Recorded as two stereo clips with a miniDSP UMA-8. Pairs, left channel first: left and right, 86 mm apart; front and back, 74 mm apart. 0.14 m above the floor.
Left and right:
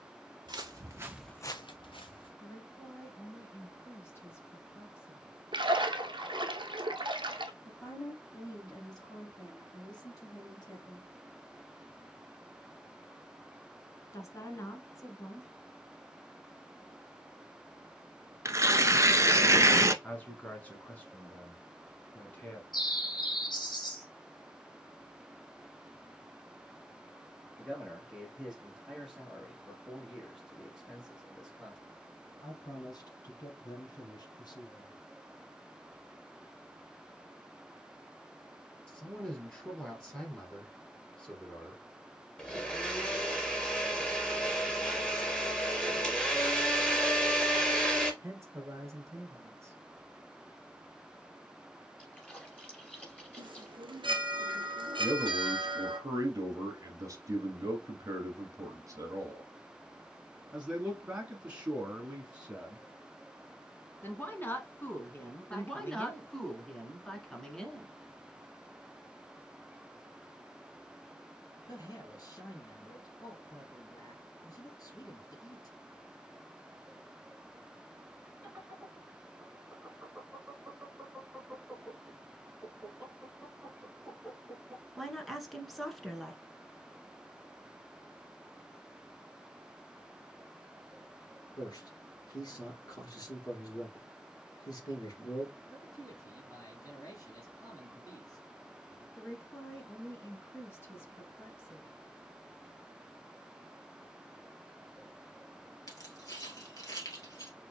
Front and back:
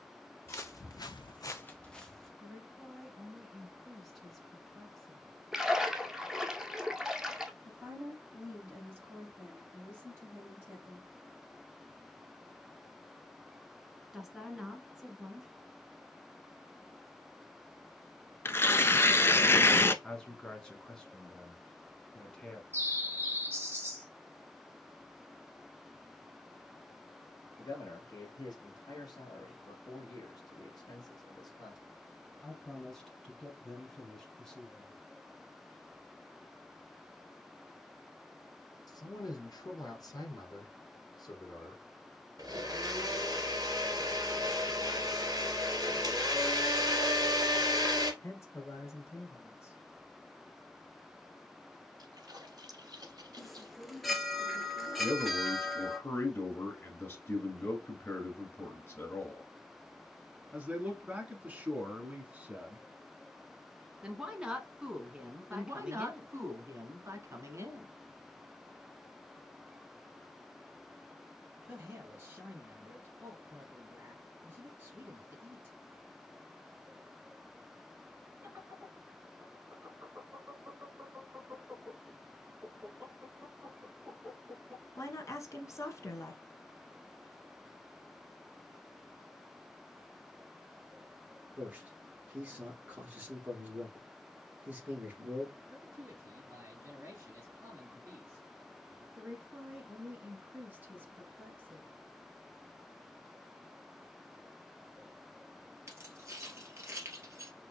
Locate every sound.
0.5 s footsteps: 55° right, 1.4 m; by 2.3 s 90° left, 1.6 m
2.4 s a woman speaking: 90° left, 1.4 m
5.5 s a splash: 95° right, 0.7 m
7.7 s a woman speaking: 115° left, 3 m
14.1 s a woman speaking: 95° left, 1.3 m
18.4 s tearing paper: 50° right, 0.5 m
20.0 s a man speaking: 60° left, 1.1 m
22.7 s a bird: 120° left, 1.7 m
27.6 s a man speaking: straight ahead, 1.8 m
32.4 s a man speaking: 85° left, 2 m
38.9 s a man speaking: 10° left, 2.5 m
42.4 s a blender: 165° left, 2.5 m
48.2 s a man speaking: 45° right, 2.0 m
52.0 s a splash: 165° left, 2.5 m
53.4 s a chime: 90° right, 0.8 m
55.0 s a man speaking: 55° right, 1.7 m
60.5 s a man speaking: 140° right, 1.0 m
64.0 s a woman speaking: 115° left, 1.1 m
65.5 s a woman speaking: 170° left, 1.3 m
71.7 s a man speaking: 120° left, 3 m
78.4 s laughter: 165° right, 1.8 m
85.0 s a woman speaking: straight ahead, 1.3 m
91.6 s a man speaking: 115° left, 2 m
95.6 s a man speaking: 130° left, 3 m
99.2 s a woman speaking: 130° left, 1.4 m
105.9 s keys jangling: 130° left, 1.9 m